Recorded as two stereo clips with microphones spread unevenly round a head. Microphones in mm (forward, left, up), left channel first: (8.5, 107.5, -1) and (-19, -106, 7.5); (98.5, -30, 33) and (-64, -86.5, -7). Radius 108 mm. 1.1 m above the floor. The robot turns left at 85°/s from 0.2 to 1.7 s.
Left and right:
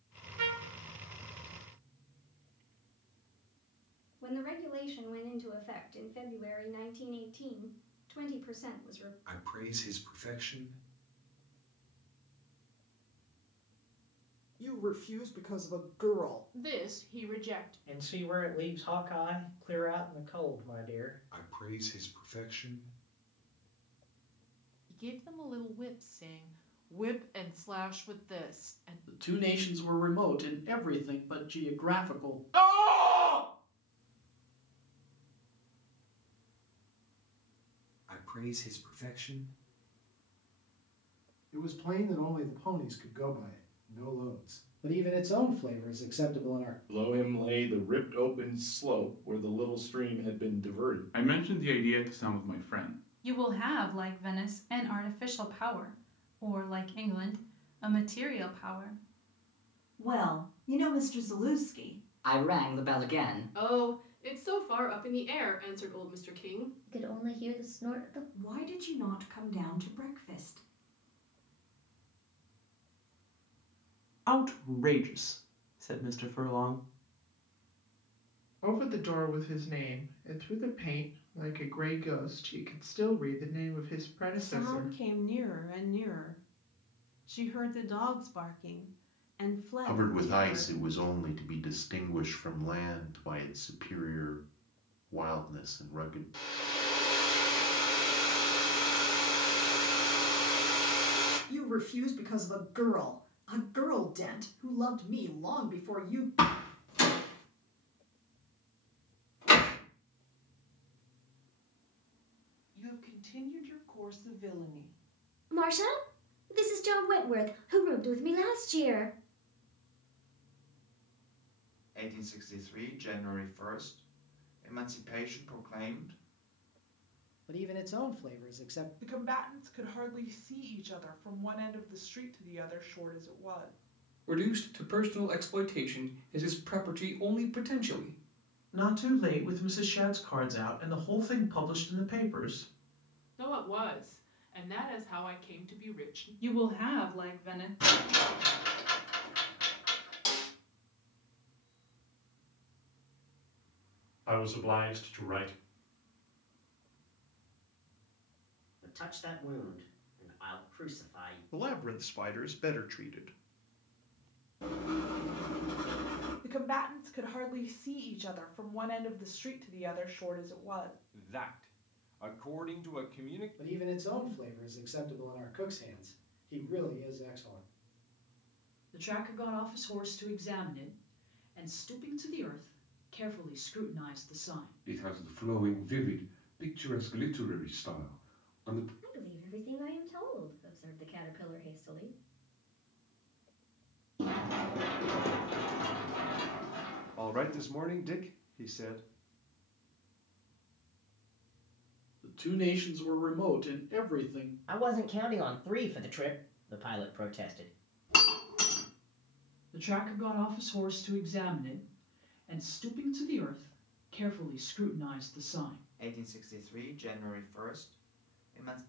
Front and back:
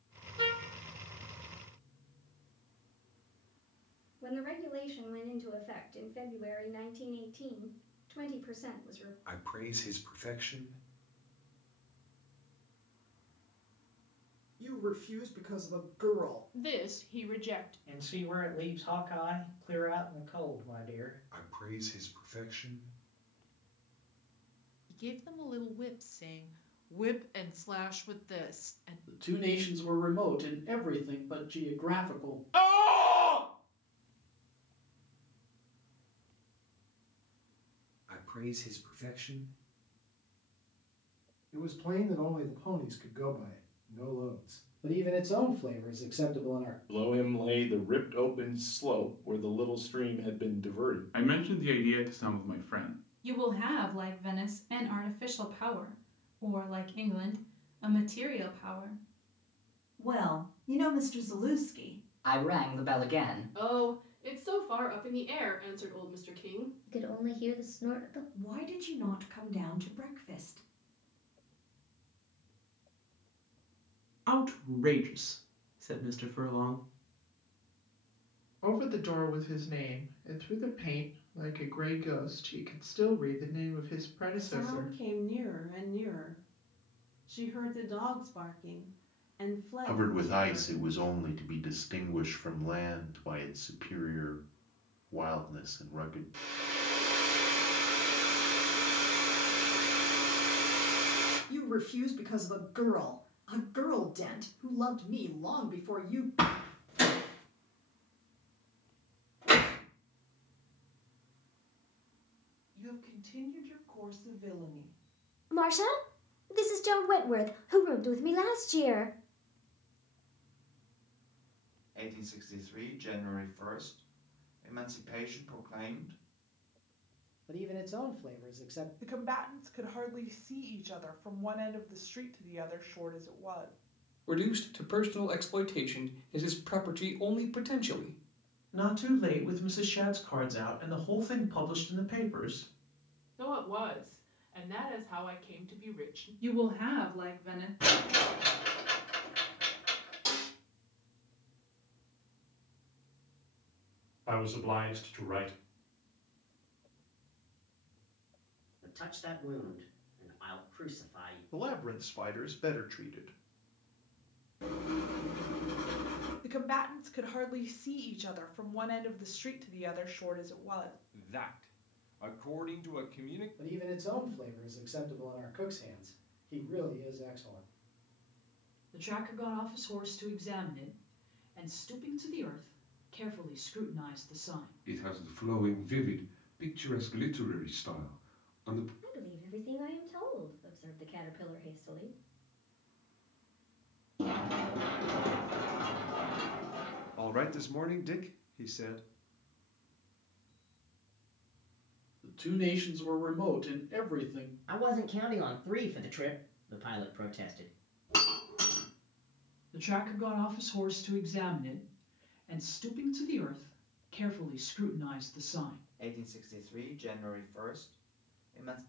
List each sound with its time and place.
0.4 s a trumpet: 90° right, 0.5 m; by 0.8 s 125° right, 0.5 m
4.2 s a woman speaking: 80° left, 1.5 m
9.3 s a man speaking: 65° right, 0.8 m
14.6 s a woman speaking: 160° left, 0.5 m
16.5 s a woman speaking: 35° right, 0.7 m
17.9 s a man speaking: 80° left, 1.3 m
21.3 s a man speaking: 145° left, 0.8 m
24.9 s a woman speaking: 10° right, 0.5 m
29.1 s a man speaking: 95° left, 1.0 m
32.5 s a scream: 25° right, 1.0 m
38.1 s a man speaking: 160° left, 1.0 m
41.5 s a man speaking: 100° left, 2 m
44.8 s a man speaking: 85° left, 0.8 m
46.9 s a man speaking: 35° right, 0.8 m
51.1 s a man speaking: 40° left, 0.8 m
53.2 s a woman speaking: 165° left, 0.9 m
60.0 s a woman speaking: 90° left, 1.6 m
62.2 s a man speaking: 95° left, 1.6 m
63.5 s a woman speaking: 130° left, 1.0 m
66.9 s a woman speaking: 15° right, 0.7 m
68.3 s a woman speaking: 95° left, 2.5 m
74.3 s a woman speaking: 160° left, 0.9 m
78.6 s a woman speaking: 40° left, 1.5 m
84.3 s a woman speaking: 95° left, 0.6 m
89.8 s a man speaking: 75° left, 0.9 m
96.3 s a hair dryer: 145° left, 0.9 m
101.5 s a woman speaking: 40° left, 1.5 m
106.4 s a door slam: 100° left, 1.6 m
112.8 s a woman speaking: 125° left, 1.5 m
115.5 s a woman speaking: 65° right, 0.7 m
122.0 s a man speaking: 130° left, 1.9 m
127.5 s a man speaking: 110° left, 0.5 m
129.0 s a woman speaking: 105° right, 0.7 m
134.3 s a man speaking: 45° right, 1.0 m
138.7 s a woman speaking: 55° left, 1.5 m
143.4 s a woman speaking: 120° left, 1.0 m
146.4 s a woman speaking: 145° left, 1.1 m
147.8 s a rattle: 95° left, 2 m
150.2 s a snare drum: 95° left, 1.8 m
154.3 s a man speaking: 95° left, 2 m
158.8 s a man speaking: 95° left, 2 m
161.5 s a man speaking: 90° left, 0.6 m
164.6 s writing: 15° left, 1.1 m
166.4 s a woman speaking: 5° left, 0.7 m
171.1 s a man speaking: straight ahead, 0.7 m
173.6 s a man speaking: 120° left, 1.6 m
178.9 s a woman speaking: 115° left, 1.3 m
184.9 s a man speaking: 15° left, 1.3 m
189.0 s a woman speaking: 45° left, 1.3 m
194.2 s running footsteps: 120° right, 1.2 m; by 197.7 s 90° left, 2 m
197.2 s a man speaking: straight ahead, 0.6 m
202.2 s a man speaking: 95° left, 1.6 m
204.7 s a man speaking: straight behind, 0.6 m
208.1 s breaking glass: 85° left, 1.9 m
209.7 s a woman speaking: 20° left, 1.2 m
216.0 s a man speaking: 90° left, 1.3 m